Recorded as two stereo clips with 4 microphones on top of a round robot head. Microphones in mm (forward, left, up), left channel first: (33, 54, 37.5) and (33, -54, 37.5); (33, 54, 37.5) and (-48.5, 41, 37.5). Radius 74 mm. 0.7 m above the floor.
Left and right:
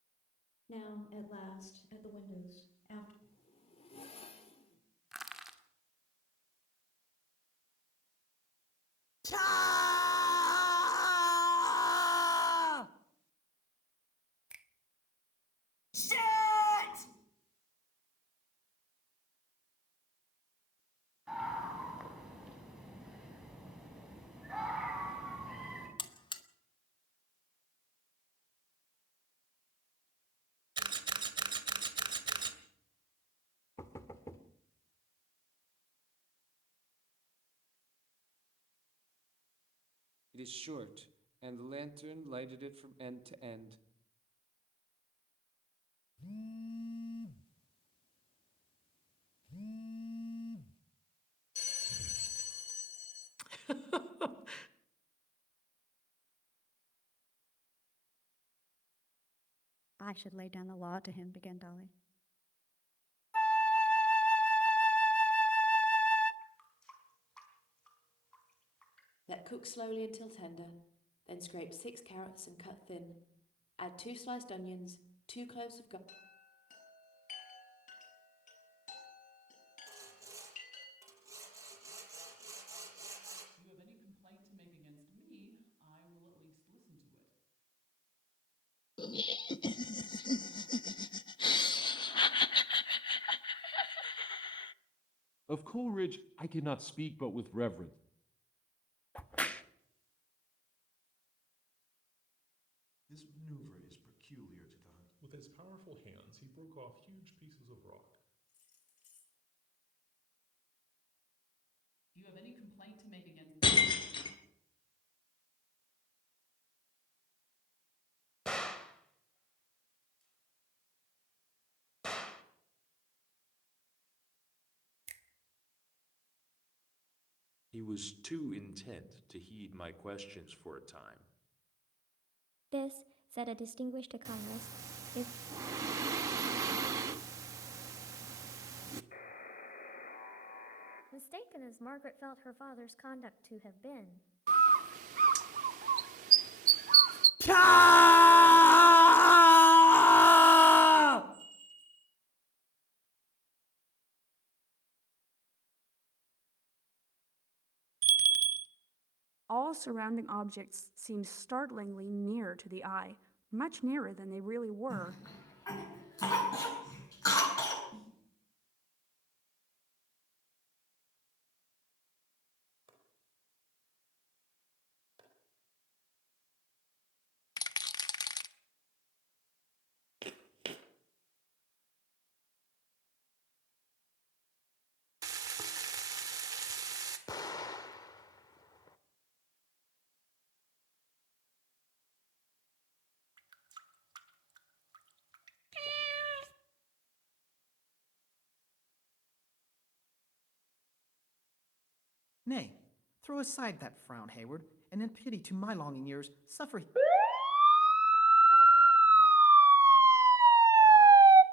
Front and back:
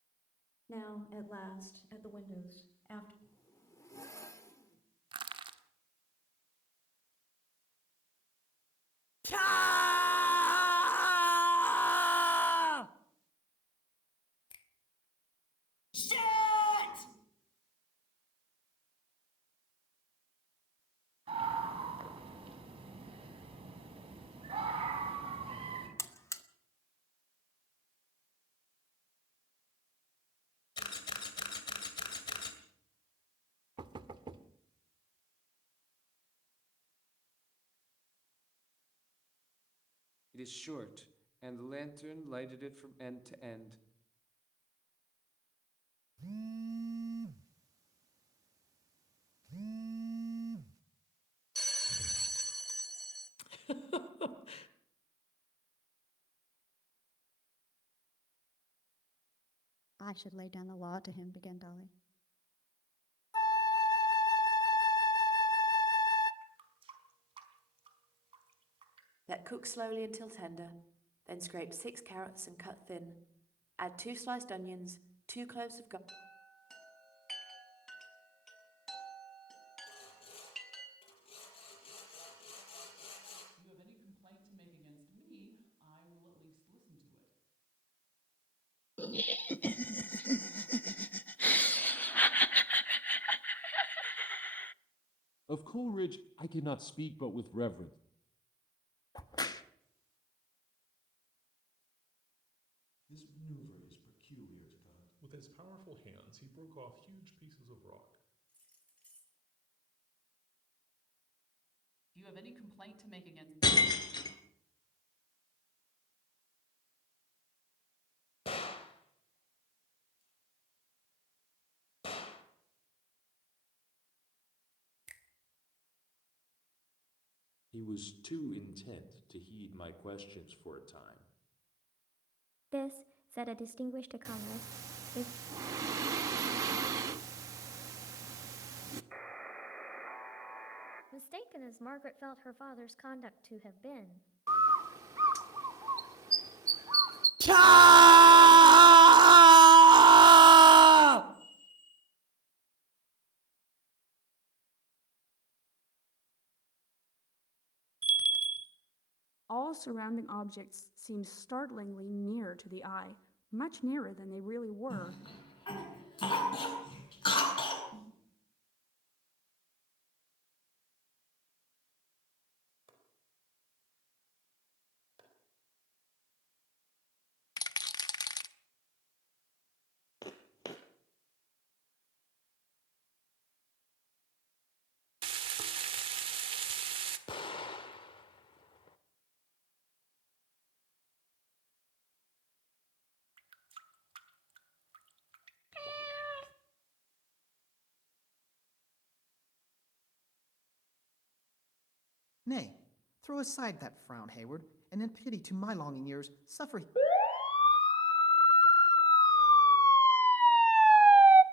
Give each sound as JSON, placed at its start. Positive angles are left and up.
{"t": 0.7, "sound": "a woman speaking", "azimuth_deg": 65, "distance_m": 2.0}
{"t": 3.2, "sound": "a zipper", "azimuth_deg": 60, "distance_m": 2.0}
{"t": 5.1, "sound": "crushing", "azimuth_deg": -175, "distance_m": 1.9}
{"t": 9.2, "sound": "a scream", "azimuth_deg": 60, "distance_m": 1.1}
{"t": 14.5, "sound": "a finger snap", "azimuth_deg": -10, "distance_m": 1.3}
{"t": 15.9, "sound": "a shout", "azimuth_deg": 25, "distance_m": 4.5}
{"t": 21.3, "sound": "a scream", "azimuth_deg": -175, "distance_m": 5.5}
{"t": 26.0, "sound": "a buzzer", "azimuth_deg": 55, "distance_m": 1.8}
{"t": 30.8, "sound": "a camera shutter", "azimuth_deg": -40, "distance_m": 2.0}
{"t": 33.8, "sound": "knocking", "azimuth_deg": 160, "distance_m": 1.3}
{"t": 40.3, "sound": "a man speaking", "azimuth_deg": -80, "distance_m": 1.7}
{"t": 46.2, "sound": "a phone buzzing", "azimuth_deg": 140, "distance_m": 0.6}
{"t": 51.5, "sound": "a bell", "azimuth_deg": 95, "distance_m": 3.0}
{"t": 53.4, "sound": "a giggle", "azimuth_deg": 5, "distance_m": 1.1}
{"t": 60.0, "sound": "a woman speaking", "azimuth_deg": 20, "distance_m": 0.7}
{"t": 63.3, "sound": "a flute", "azimuth_deg": 15, "distance_m": 1.0}
{"t": 66.4, "sound": "a running tap", "azimuth_deg": 175, "distance_m": 4.0}
{"t": 69.3, "sound": "a woman speaking", "azimuth_deg": 130, "distance_m": 2.0}
{"t": 76.1, "sound": "a chime", "azimuth_deg": 95, "distance_m": 9.0}
{"t": 79.9, "sound": "sawing", "azimuth_deg": -30, "distance_m": 7.5}
{"t": 83.5, "sound": "a woman speaking", "azimuth_deg": -130, "distance_m": 4.0}
{"t": 89.0, "sound": "laughter", "azimuth_deg": 70, "distance_m": 0.7}
{"t": 95.5, "sound": "a man speaking", "azimuth_deg": 15, "distance_m": 0.7}
{"t": 99.2, "sound": "a crack", "azimuth_deg": 15, "distance_m": 1.4}
{"t": 103.1, "sound": "a man speaking", "azimuth_deg": 5, "distance_m": 6.0}
{"t": 105.2, "sound": "a man speaking", "azimuth_deg": -135, "distance_m": 3.0}
{"t": 108.5, "sound": "keys jangling", "azimuth_deg": 85, "distance_m": 8.5}
{"t": 112.2, "sound": "a woman speaking", "azimuth_deg": 95, "distance_m": 5.5}
{"t": 113.6, "sound": "breaking glass", "azimuth_deg": 45, "distance_m": 2.5}
{"t": 118.5, "sound": "a gunshot", "azimuth_deg": 5, "distance_m": 2.5}
{"t": 125.1, "sound": "a finger snap", "azimuth_deg": -90, "distance_m": 1.4}
{"t": 127.7, "sound": "a man speaking", "azimuth_deg": -5, "distance_m": 2.0}
{"t": 132.7, "sound": "a woman speaking", "azimuth_deg": -105, "distance_m": 0.8}
{"t": 134.2, "sound": "breathing", "azimuth_deg": -140, "distance_m": 1.0}
{"t": 139.1, "sound": "a buzzer", "azimuth_deg": 95, "distance_m": 2.5}
{"t": 141.1, "sound": "a woman speaking", "azimuth_deg": 55, "distance_m": 1.1}
{"t": 144.5, "sound": "a bird", "azimuth_deg": -105, "distance_m": 0.7}
{"t": 147.4, "sound": "a scream", "azimuth_deg": 165, "distance_m": 1.3}
{"t": 151.3, "sound": "a bell", "azimuth_deg": -65, "distance_m": 9.0}
{"t": 158.0, "sound": "a bell", "azimuth_deg": -90, "distance_m": 0.8}
{"t": 159.5, "sound": "a woman speaking", "azimuth_deg": -30, "distance_m": 0.7}
{"t": 164.9, "sound": "a cough", "azimuth_deg": 30, "distance_m": 8.5}
{"t": 167.9, "sound": "a snare drum", "azimuth_deg": 5, "distance_m": 5.5}
{"t": 172.9, "sound": "chopping", "azimuth_deg": -140, "distance_m": 4.5}
{"t": 177.6, "sound": "a rattle", "azimuth_deg": 40, "distance_m": 0.9}
{"t": 180.2, "sound": "footsteps", "azimuth_deg": -55, "distance_m": 1.1}
{"t": 185.2, "sound": "frying", "azimuth_deg": -155, "distance_m": 1.5}
{"t": 187.3, "sound": "an explosion", "azimuth_deg": 30, "distance_m": 0.9}
{"t": 193.4, "sound": "a running tap", "azimuth_deg": -145, "distance_m": 1.2}
{"t": 195.7, "sound": "a cat meowing", "azimuth_deg": -95, "distance_m": 0.5}
{"t": 202.5, "sound": "a man speaking", "azimuth_deg": 30, "distance_m": 1.0}
{"t": 206.9, "sound": "a siren", "azimuth_deg": -5, "distance_m": 2.5}